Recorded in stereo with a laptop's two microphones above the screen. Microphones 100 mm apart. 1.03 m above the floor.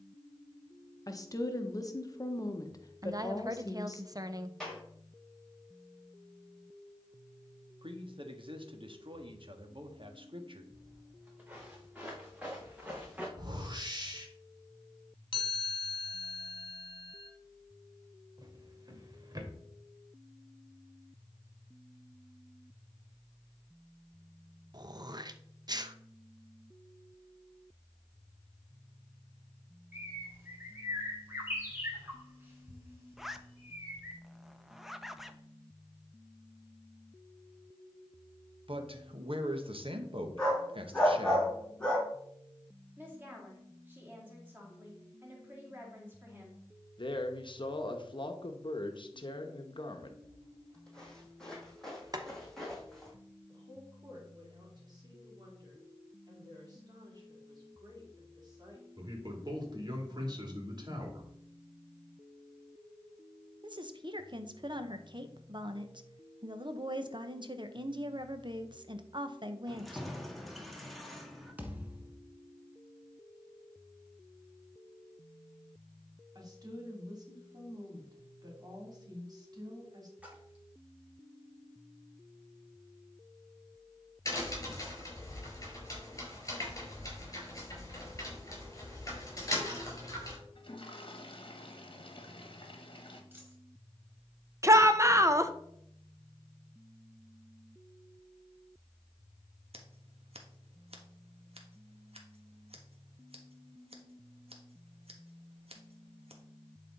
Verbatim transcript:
I stood and listened for a moment, but and I have heard a tale concerning creeds that exist to destroy each other. Both have scripture. But where is the sandboat? Asked the shadow. Miss Gowan, she answered softly, in a pretty reverence for him. There he saw a flock of birds tearing a garment. The whole court went out to see the wonder, and their astonishment was great at the sight. But he put both the young princes in the tower. Missus Peterkins put on her cape bonnet, and the little boys got into their India rubber boots, and off they went. I stood and listened for a moment, but all seemed still as...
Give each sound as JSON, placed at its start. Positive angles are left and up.
{"t": 1.1, "sound": "a woman speaking", "side_deg": 35, "distance_m": 0.8}
{"t": 3.0, "sound": "a woman speaking", "side_deg": -40, "distance_m": 0.6}
{"t": 4.6, "sound": "a clap", "side_deg": 5, "distance_m": 5.0}
{"t": 7.8, "sound": "a man speaking", "side_deg": -55, "distance_m": 1.3}
{"t": 10.7, "sound": "footsteps", "side_deg": -15, "distance_m": 5.0}
{"t": 13.4, "sound": "a whoosh", "side_deg": -45, "distance_m": 1.2}
{"t": 15.3, "sound": "a chime", "side_deg": 50, "distance_m": 1.7}
{"t": 18.4, "sound": "a drawer", "side_deg": -40, "distance_m": 1.8}
{"t": 24.7, "sound": "throat clearing", "side_deg": -45, "distance_m": 0.6}
{"t": 29.9, "sound": "a bird", "side_deg": -20, "distance_m": 4.5}
{"t": 33.2, "sound": "a zipper", "side_deg": -5, "distance_m": 0.8}
{"t": 38.7, "sound": "a man speaking", "side_deg": -60, "distance_m": 1.0}
{"t": 40.4, "sound": "a dog barking", "side_deg": 10, "distance_m": 4.0}
{"t": 43.0, "sound": "a woman speaking", "side_deg": -20, "distance_m": 2.0}
{"t": 47.0, "sound": "a man speaking", "side_deg": 50, "distance_m": 0.8}
{"t": 50.2, "sound": "footsteps", "side_deg": 10, "distance_m": 2.5}
{"t": 52.1, "sound": "boiling", "side_deg": -40, "distance_m": 1.1}
{"t": 53.5, "sound": "a woman speaking", "side_deg": -45, "distance_m": 2.5}
{"t": 59.0, "sound": "a man speaking", "side_deg": -45, "distance_m": 3.0}
{"t": 63.6, "sound": "a woman speaking", "side_deg": -50, "distance_m": 0.7}
{"t": 69.7, "sound": "keys jangling", "side_deg": 0, "distance_m": 1.5}
{"t": 71.6, "sound": "a thud", "side_deg": -15, "distance_m": 1.2}
{"t": 76.3, "sound": "a woman speaking", "side_deg": -40, "distance_m": 3.0}
{"t": 80.2, "sound": "a splash", "side_deg": -15, "distance_m": 2.0}
{"t": 84.2, "sound": "a crack", "side_deg": 30, "distance_m": 4.5}
{"t": 90.5, "sound": "a toilet flushing", "side_deg": 55, "distance_m": 1.5}
{"t": 93.3, "sound": "a dropped coin", "side_deg": -15, "distance_m": 4.5}
{"t": 94.6, "sound": "a shout", "side_deg": -30, "distance_m": 0.5}
{"t": 99.7, "sound": "scissors", "side_deg": -75, "distance_m": 1.4}